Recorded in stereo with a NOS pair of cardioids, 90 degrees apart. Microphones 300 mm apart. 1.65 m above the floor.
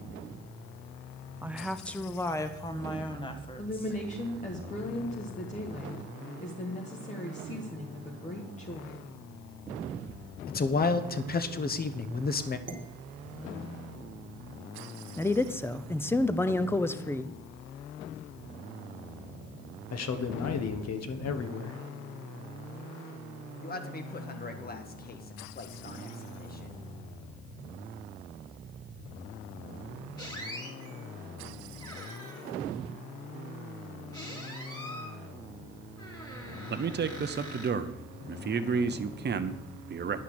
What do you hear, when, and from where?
1.4 s a woman speaking: 10° right, 0.5 m; by 4.0 s 20° left, 1.9 m
3.6 s a woman speaking: 25° left, 1.6 m
10.5 s a man speaking: 30° left, 0.9 m
12.7 s dishes clattering: 25° right, 2 m
15.2 s a man speaking: 10° left, 0.6 m
19.9 s a man speaking: 60° left, 1.2 m
23.6 s a man speaking: 30° left, 1.4 m
30.2 s a squeak: 15° left, 2.5 m
36.7 s a man speaking: 35° right, 0.6 m